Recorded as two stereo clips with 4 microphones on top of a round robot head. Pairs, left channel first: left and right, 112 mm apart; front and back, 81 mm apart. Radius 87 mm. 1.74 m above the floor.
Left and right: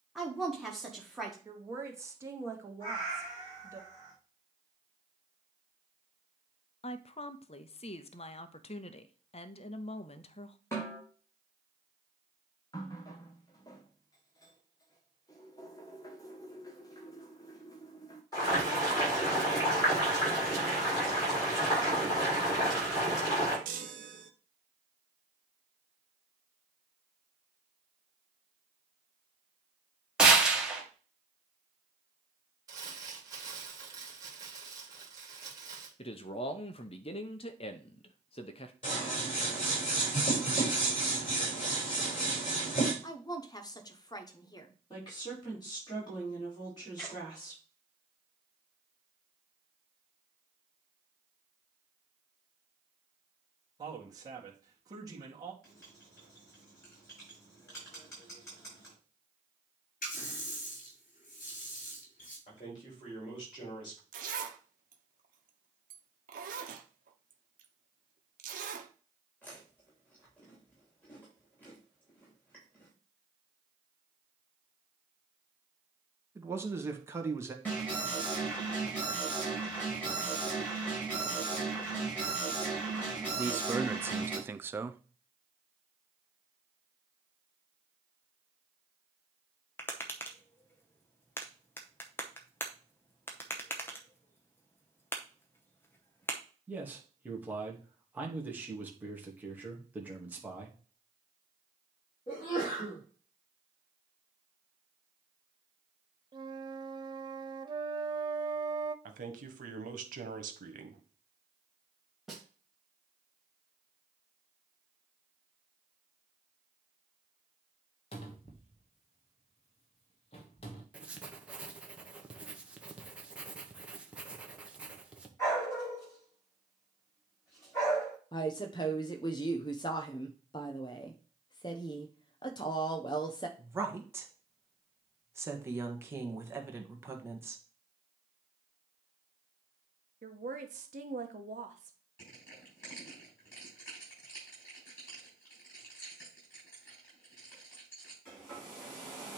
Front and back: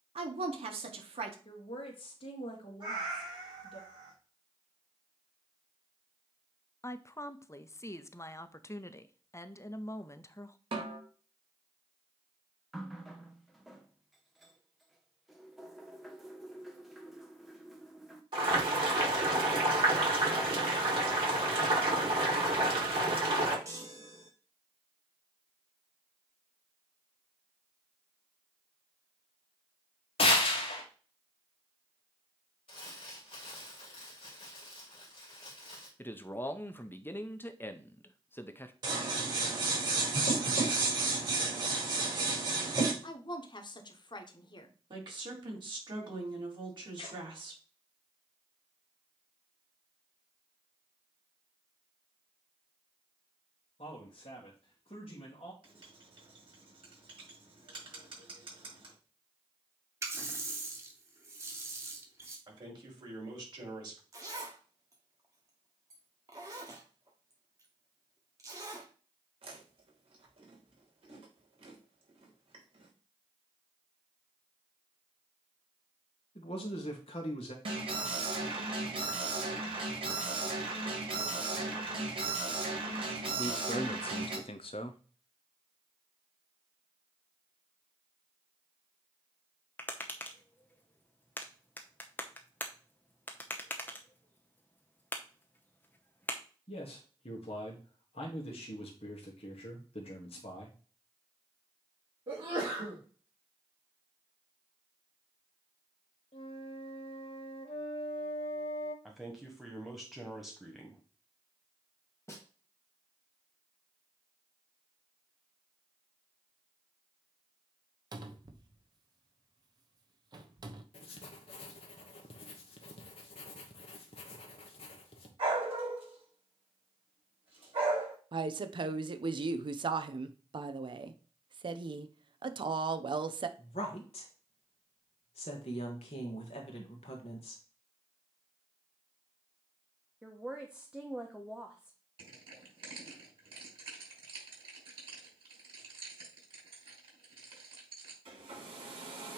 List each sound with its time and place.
0.1 s a woman speaking: straight behind, 1.6 m
1.4 s a woman speaking: 25° right, 2 m
2.8 s a cat meowing: 160° left, 2 m
6.8 s a woman speaking: 55° left, 0.7 m
10.7 s a snare drum: 165° left, 3.5 m
12.7 s a running tap: 95° left, 0.7 m
18.3 s boiling: 155° left, 5 m
23.6 s a chime: 110° right, 0.8 m
30.2 s a gunshot: 5° right, 1.8 m
32.7 s crumpling: 40° right, 2.0 m
36.0 s a man speaking: 60° left, 0.7 m
38.8 s scissors: 145° left, 4.5 m
43.0 s a woman speaking: 30° left, 1.2 m
44.9 s a woman speaking: 150° left, 4 m
47.0 s tearing paper: 5° left, 2.5 m
53.8 s a man speaking: 35° right, 2 m
55.6 s writing: 160° left, 5 m
60.0 s a running tap: 125° left, 2.5 m
62.5 s a man speaking: 150° left, 5 m
64.1 s a zipper: 115° right, 1.0 m
69.4 s chewing: 170° left, 3 m
76.3 s a man speaking: 20° right, 1.6 m
77.7 s an alarm: 170° left, 3.5 m
83.4 s a man speaking: 25° right, 0.5 m
89.8 s tapping: 40° left, 0.8 m
96.7 s a man speaking: 15° right, 1.6 m
102.3 s a sneeze: 150° left, 3 m
106.3 s a flute: 35° right, 0.7 m
109.0 s a man speaking: 90° right, 1.4 m
112.3 s a snare drum: 5° right, 1.6 m
118.1 s a cupboard door: 140° left, 1.2 m
120.9 s writing: 10° right, 1.1 m
125.4 s a dog barking: 160° left, 5 m
128.3 s a woman speaking: 150° left, 0.7 m
133.6 s a woman speaking: 20° right, 1.5 m
140.2 s a woman speaking: 95° right, 1.0 m
142.2 s crushing: 160° left, 5.5 m
148.2 s a hair dryer: 170° left, 4 m